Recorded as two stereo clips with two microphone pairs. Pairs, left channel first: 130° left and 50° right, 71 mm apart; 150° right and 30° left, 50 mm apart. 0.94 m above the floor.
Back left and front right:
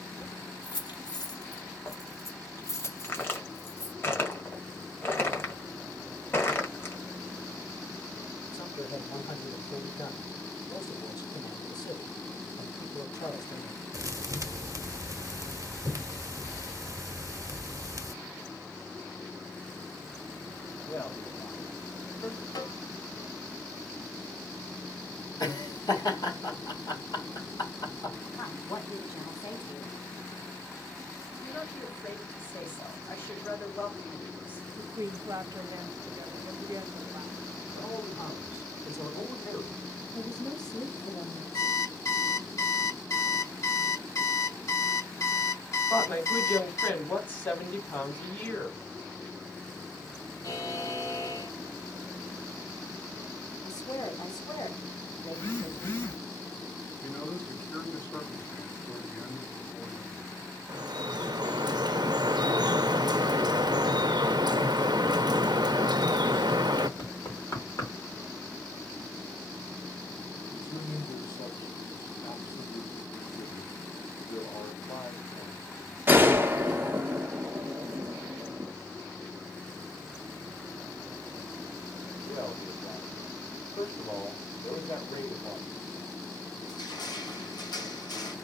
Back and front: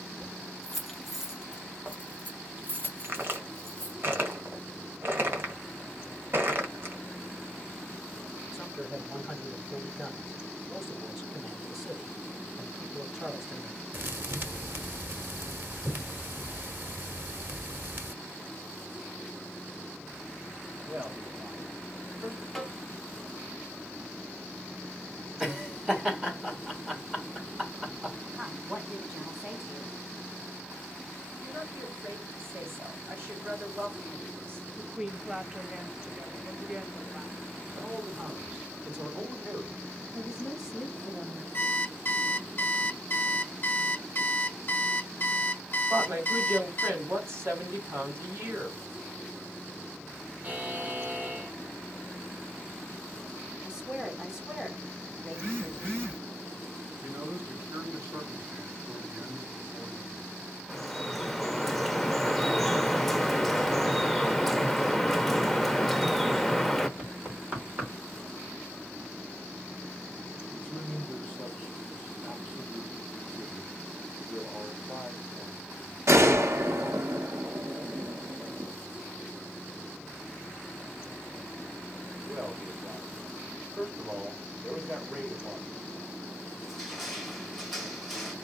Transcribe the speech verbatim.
Sumter had one hundred forty guns, most of which commanded the city, and people of Charleston. Well, what did the General say to you? You're not here afraid to say so. I should rather welcome you. The Queen clapped her hands together and began to laugh. All the hours. It's our own heritage. There was no sleep for them. But my good young friend, what's seventy pounds a year? I swear it, I swear it. You know, this is a curious circumstance toward the end of the morning. Swimming to the subject is absolutely true. There are five points. Well, first of all, there was that rate of life.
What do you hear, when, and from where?
0.2 s keys jangling: 145° left, 1.0 m; by 4.0 s 65° left, 2 m
3.0 s a crack: 70° left, 1.5 m
8.5 s a man speaking: 110° left, 2.5 m
13.9 s a thud: 10° right, 1.1 m
20.9 s a man speaking: 80° left, 1.4 m
22.6 s a snare drum: 125° left, 1.7 m
25.4 s laughter: 105° left, 2 m
28.3 s a woman speaking: 105° left, 3 m
31.4 s a woman speaking: 70° left, 2.5 m
34.8 s a woman speaking: 40° right, 0.9 m
37.7 s a man speaking: 95° left, 3 m
40.1 s a woman speaking: 105° left, 3 m
41.5 s an alarm clock: 160° left, 1.1 m
45.9 s a woman speaking: 65° left, 2 m
50.4 s a buzzer: 90° left, 1.6 m
53.6 s a woman speaking: 105° left, 3 m
55.3 s a phone buzzing: 70° left, 3 m
57.0 s a man speaking: 65° left, 2 m
60.7 s dripping: 60° right, 0.6 m
67.0 s knocking: 85° left, 3 m
70.5 s a man speaking: 100° left, 1.7 m
76.1 s a gunshot: 5° left, 0.9 m
82.2 s a man speaking: 105° left, 2.5 m
86.6 s crushing: 115° left, 1.9 m